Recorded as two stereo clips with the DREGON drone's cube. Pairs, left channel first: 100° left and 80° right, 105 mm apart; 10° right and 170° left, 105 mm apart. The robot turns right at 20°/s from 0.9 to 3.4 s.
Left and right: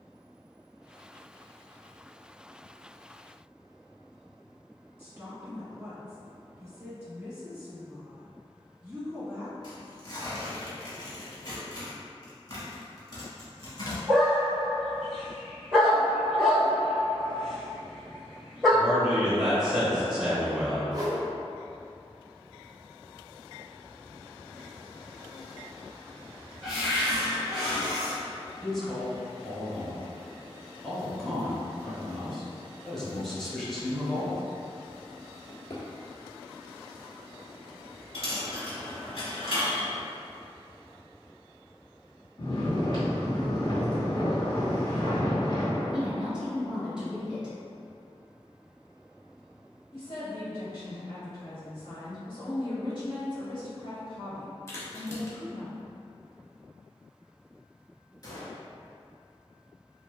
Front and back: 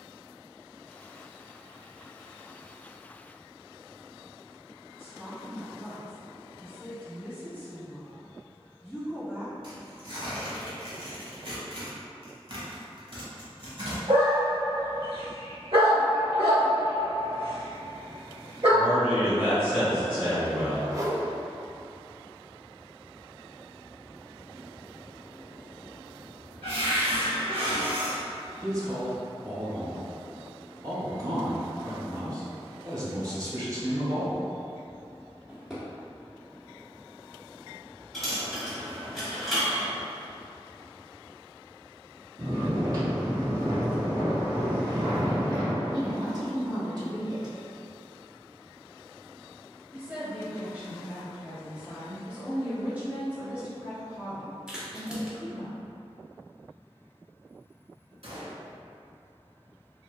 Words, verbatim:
It's called All Gone. All gone, cried the mouse. That is the most suspicious name of all. He had not even bothered to read it. He said the objection to advertising sign was only a rich man's aristocratic hobby, and he could not.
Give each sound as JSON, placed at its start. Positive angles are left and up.
{"t": 5.0, "sound": "a woman speaking", "azimuth_deg": -135, "distance_m": 1.6}
{"t": 9.6, "sound": "tearing paper", "azimuth_deg": 145, "distance_m": 1.1}
{"t": 14.1, "sound": "a dog barking", "azimuth_deg": -165, "distance_m": 1.8}
{"t": 18.7, "sound": "a man speaking", "azimuth_deg": -155, "distance_m": 1.4}
{"t": 20.9, "sound": "a whoosh", "azimuth_deg": -130, "distance_m": 0.5}
{"t": 26.6, "sound": "a cupboard door", "azimuth_deg": -165, "distance_m": 1.8}
{"t": 28.6, "sound": "a man speaking", "azimuth_deg": -175, "distance_m": 1.0}
{"t": 35.5, "sound": "a drawer", "azimuth_deg": 85, "distance_m": 1.3}
{"t": 38.1, "sound": "a dropped coin", "azimuth_deg": 75, "distance_m": 1.1}
{"t": 42.4, "sound": "snoring", "azimuth_deg": 135, "distance_m": 2.0}
{"t": 45.9, "sound": "a woman speaking", "azimuth_deg": -155, "distance_m": 1.3}
{"t": 49.9, "sound": "a woman speaking", "azimuth_deg": 95, "distance_m": 1.5}
{"t": 54.7, "sound": "a crack", "azimuth_deg": 95, "distance_m": 0.7}
{"t": 58.2, "sound": "a gunshot", "azimuth_deg": 150, "distance_m": 1.0}